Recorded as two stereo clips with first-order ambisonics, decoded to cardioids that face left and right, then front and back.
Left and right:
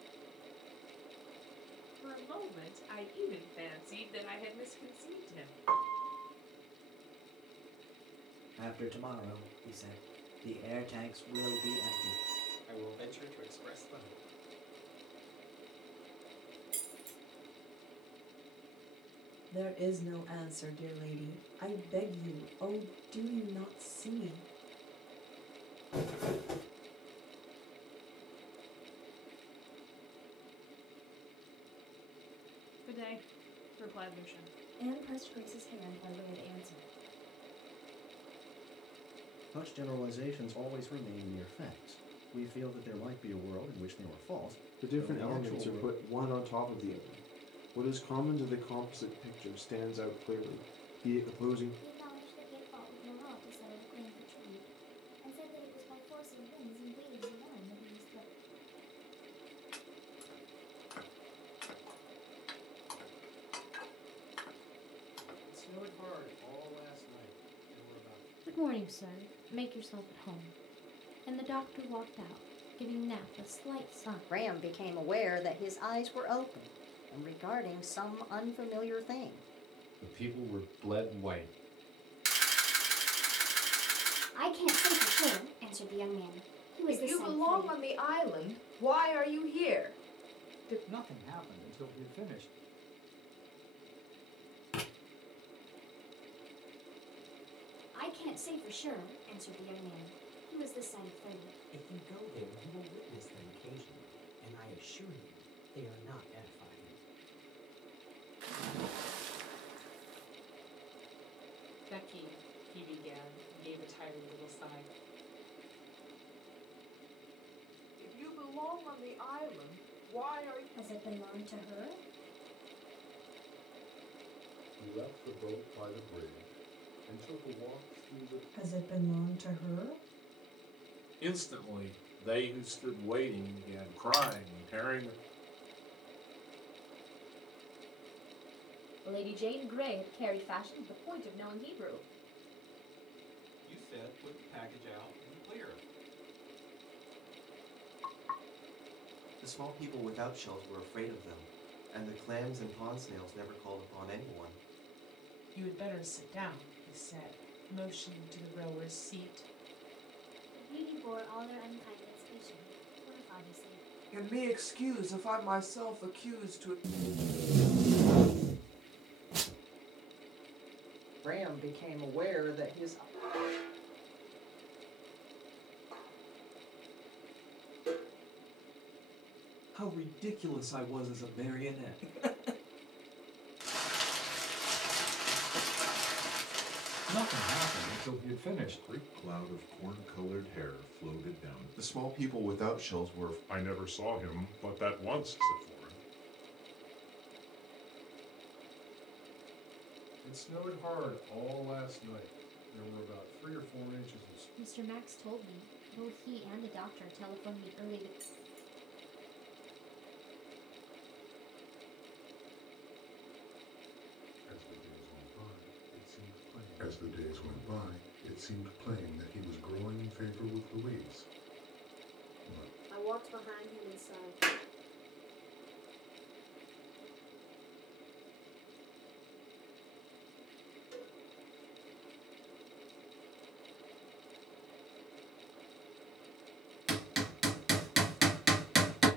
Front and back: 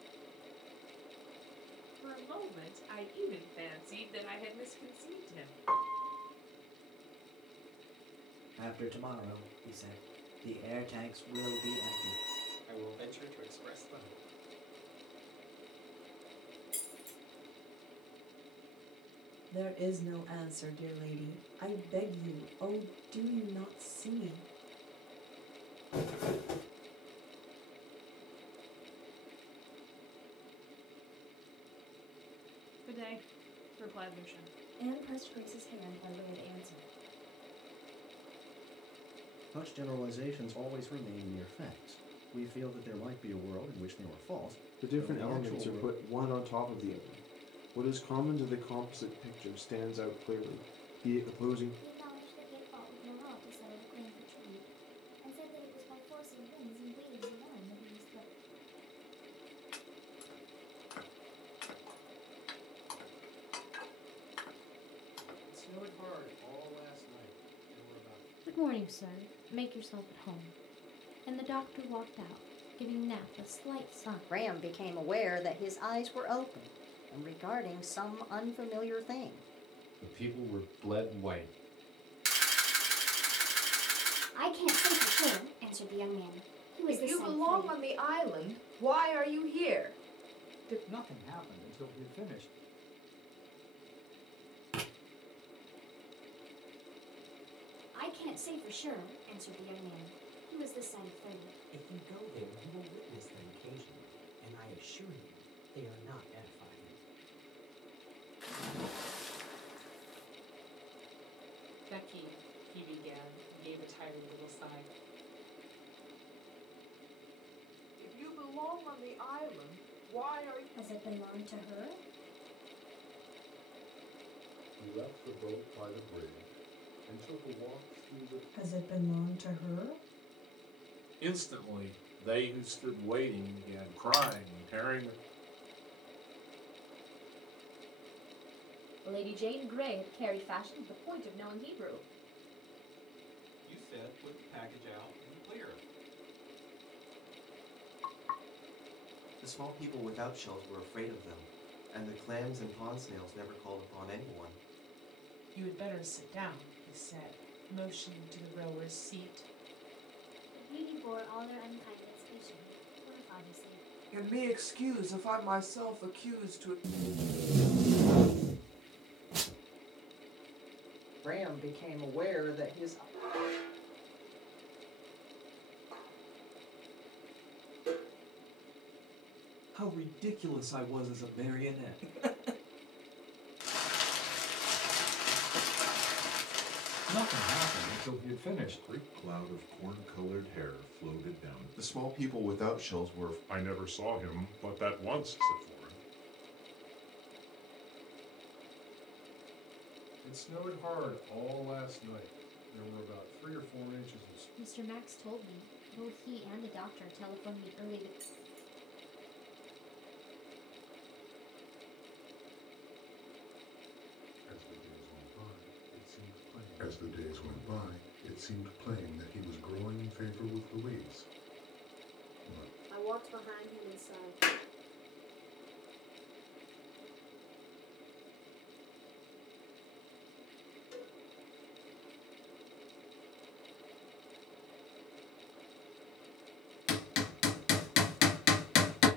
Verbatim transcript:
For a moment, I even fancied that I had misconceived him. After tomorrow, he said, the air tanks will be empty. I will venture to express them. There is no answer, dear lady. I beg you, oh, do you not see? Good day, replied Lucian. Anne pressed Grace's hand by way of answer. Such generalizations always remain mere facts. We feel that there might be a world in which they were false. The different elements are put one on top of the other. What is common to the composite picture stands out clearly, be it opposing. He acknowledged that he had fought with Morale to settle the claim for trade, and said that it was by force of winds and waves alone that he was threatened. It snowed hard all last night. And we're about. Good morning, sir. Make yourself at home. And the doctor walked out, giving Nap a slight sigh. Graham became aware that his eyes were open and regarding some unfamiliar thing. The people were bled white. I can't say for sure, answered the young man. Who is this? If you belong on the island, why are you here? If nothing happened until we had finished. I can't say for sure, answered the young man. He was this side of thirty. If you go there, you will witness them occasionally, and I assure you, they are not edifying. Becky, he began, gave a tired little sigh. If you belong on the island, why are you... Has it belonged to her? We left the boat by the bridge and took a walk through the... Has it belonged to her? Instantly, they who stood waiting began crying and tearing. Lady Jane Grey had carried fashion to the point of knowing Hebrew. You said put the package out and clear it. The small people without shells were afraid of them, and the clams and pond snails never called upon anyone. You had better sit down, he said, motioning to the rower's seat. Beauty bore all their unkindness patiently, fortified his sleep. And me excuse if I myself accuse to... Graham became aware that his... How ridiculous I was as a marionette. Nothing happened until he had finished. A great cloud of corn-colored hair floated down. The small people without shells were... I never saw him, but that once, said Florin. It snowed hard all last night. There were about three or four inches of snow. Mister Max told me. Both he and the doctor telephoned me early to... As the days went by, it seemed plain that he was growing in favor with Louise. But I walked behind him and said,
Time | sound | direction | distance
2.0 | a woman speaking | 175° right | 2 m
5.7 | a piano | 95° right | 0.6 m
8.6 | a man speaking | 150° right | 1.1 m
11.3 | a violin | 75° right | 0.9 m
12.7 | a man speaking | 150° right | 1.8 m
16.7 | keys jangling | 100° right | 0.9 m
19.5 | a woman speaking | 170° left | 1.6 m
25.9 | crumpling | 20° left | 1.2 m
32.9 | a woman speaking | 115° left | 0.5 m
34.8 | a woman speaking | 170° right | 2 m
39.5 | a man speaking | 95° left | 0.5 m
44.8 | a man speaking | 45° left | 0.5 m
51.8 | a woman speaking | 145° left | 1.0 m
57.2 | a cowbell | 30° left | 0.8 m
59.7 | chopping | 40° left | 1.0 m
65.5 | a man speaking | 120° left | 0.9 m
68.5 | a woman speaking | 25° left | 0.6 m
74.3 | a woman speaking | 60° left | 0.5 m
80.0 | a man speaking | 125° right | 1.0 m
82.2 | a camera shutter | 135° right | 1.6 m
84.3 | a woman speaking | 160° right | 1.2 m
86.9 | a woman speaking | 130° left | 0.9 m
90.9 | a man speaking | 85° right | 0.7 m
94.7 | writing | 145° left | 0.9 m
97.9 | a woman speaking | straight behind | 1.8 m
101.7 | a woman speaking | 175° left | 1.7 m
108.4 | a splash | 85° right | 0.6 m
111.9 | a woman speaking | 155° left | 1.4 m
118.0 | a woman speaking | 175° left | 1.8 m
120.7 | a woman speaking | 45° left | 1.1 m
124.8 | a man speaking | 140° right | 1.4 m
128.5 | a woman speaking | 20° right | 1.5 m
131.2 | a man speaking | 165° left | 1.2 m
134.1 | a splash | 30° left | 0.6 m
139.1 | a woman speaking | 140° left | 1.1 m
143.7 | a man speaking | 145° right | 1.8 m
148.0 | knocking | 15° left | 0.5 m
149.4 | a man speaking | 65° right | 1.1 m
155.6 | a woman speaking | 155° left | 2 m
160.6 | a woman speaking | 15° right | 1.3 m
164.1 | a woman speaking | 170° right | 1.2 m
166.8 | tape being pulled | 135° right | 0.5 m
171.2 | a woman speaking | 95° right | 1.3 m
173.1 | dishes clattering | 145° right | 1.3 m
179.7 | a man speaking | 175° left | 1.2 m
182.0 | laughter | 135° left | 1.2 m
183.6 | crumpling | 5° left | 0.8 m
187.1 | a man speaking | 75° right | 1.0 m
188.7 | a man speaking | 175° right | 1.6 m
191.8 | a man speaking | 95° right | 0.9 m
193.5 | a man speaking | 145° left | 0.6 m
195.4 | a piano | 35° right | 0.7 m
200.2 | a man speaking | 20° left | 1.5 m
204.6 | a woman speaking | 65° right | 0.6 m
208.2 | keys jangling | 150° right | 1.6 m
214.5 | a man speaking | 15° left | 1.4 m
216.8 | a man speaking | 15° left | 1.4 m
222.9 | a woman speaking | 165° right | 1.6 m
224.4 | a clap | 10° right | 0.9 m
230.9 | a cowbell | 40° right | 1.8 m
236.9 | hammering | 10° right | 1.0 m